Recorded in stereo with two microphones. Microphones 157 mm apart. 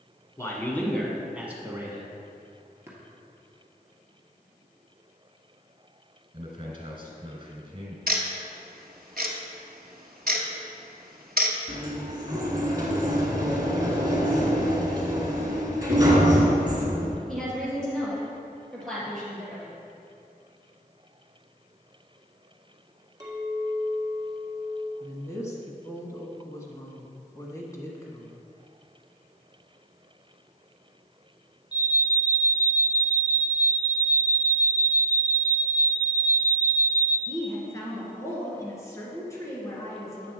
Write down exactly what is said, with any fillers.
"Why do you linger?" asked the raven. And a fantastic notion came. He has reason to know, replied Lucian bitterly. But in this the old oak was wrong, for they did come. He had found a hole in a certain tree where I was looking.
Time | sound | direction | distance
0.4 | a man speaking | 20° left (ahead or behind) | 1.1 m
2.9 | tapping | 15° right (ahead or behind) | 1.7 m
6.3 | a man speaking | 35° right (ahead or behind) | 1.8 m
8.1 | ticking | 70° right (ahead or behind) | 1.0 m
11.7 | a sliding door | 25° right (ahead or behind) | 1.5 m
17.3 | a woman speaking | 5° left (ahead or behind) | 2.5 m
23.2 | a clink | 25° right (ahead or behind) | 1.4 m
25.0 | a woman speaking | 20° left (ahead or behind) | 1.1 m
31.7 | an alarm | 25° left (ahead or behind) | 1.3 m
37.3 | a woman speaking | 20° left (ahead or behind) | 1.9 m